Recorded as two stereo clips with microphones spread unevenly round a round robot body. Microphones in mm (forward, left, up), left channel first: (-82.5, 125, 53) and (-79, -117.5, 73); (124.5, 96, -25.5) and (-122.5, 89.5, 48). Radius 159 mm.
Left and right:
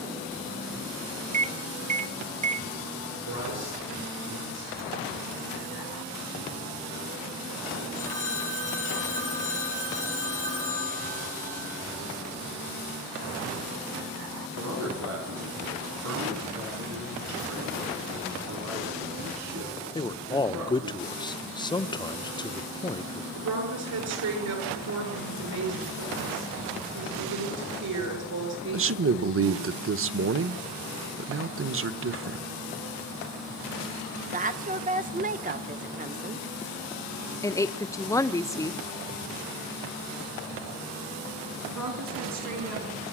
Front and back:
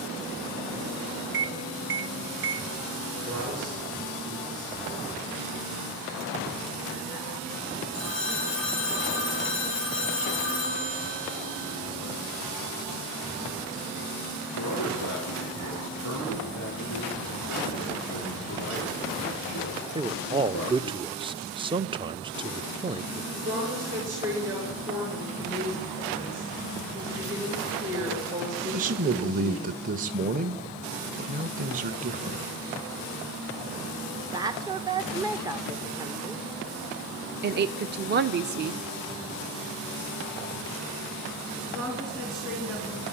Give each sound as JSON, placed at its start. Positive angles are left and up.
{"t": 1.3, "sound": "a microwave", "azimuth_deg": -135, "distance_m": 0.7}
{"t": 3.2, "sound": "a man speaking", "azimuth_deg": -95, "distance_m": 8.0}
{"t": 7.9, "sound": "a phone ringing", "azimuth_deg": 10, "distance_m": 6.5}
{"t": 14.6, "sound": "a man speaking", "azimuth_deg": -45, "distance_m": 5.5}
{"t": 19.9, "sound": "a man speaking", "azimuth_deg": 95, "distance_m": 0.8}
{"t": 23.4, "sound": "a woman speaking", "azimuth_deg": -95, "distance_m": 8.0}
{"t": 28.7, "sound": "a man speaking", "azimuth_deg": -105, "distance_m": 1.1}
{"t": 34.3, "sound": "a woman speaking", "azimuth_deg": -85, "distance_m": 1.3}
{"t": 37.4, "sound": "a woman speaking", "azimuth_deg": 145, "distance_m": 0.8}
{"t": 41.7, "sound": "a woman speaking", "azimuth_deg": -85, "distance_m": 5.5}